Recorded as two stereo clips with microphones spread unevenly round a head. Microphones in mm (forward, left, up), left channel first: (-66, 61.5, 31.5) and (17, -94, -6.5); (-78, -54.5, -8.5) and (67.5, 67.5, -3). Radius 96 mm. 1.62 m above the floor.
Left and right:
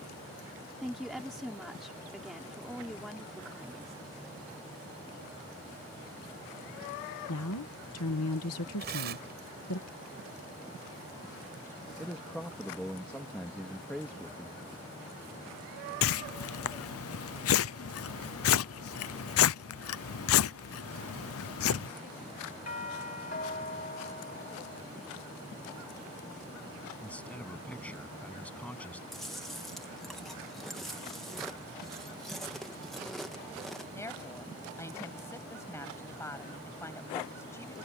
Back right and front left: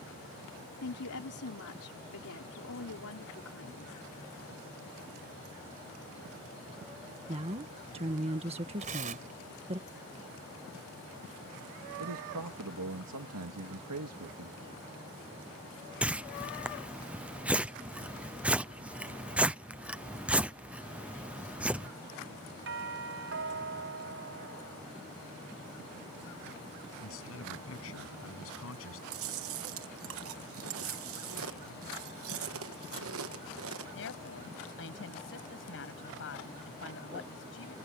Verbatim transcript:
Thank you ever so much, again, for all your wonderful kindness. Now, turn me onto Searcher's Tag. It is profitable and sometimes even praiseworthy. Instead of a picture, he has consciousness. Therefore, I intend to sift this matter to the bottom and find out what this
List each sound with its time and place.
0.8 s a woman speaking: 155° right
7.3 s a woman speaking: 100° left
8.8 s tearing paper: 15° right
12.0 s a man speaking: 30° left
16.0 s a whoosh: 125° left
22.7 s a doorbell: 65° left
27.0 s a man speaking: 160° right
29.1 s chewing: 35° left
34.0 s a woman speaking: 170° right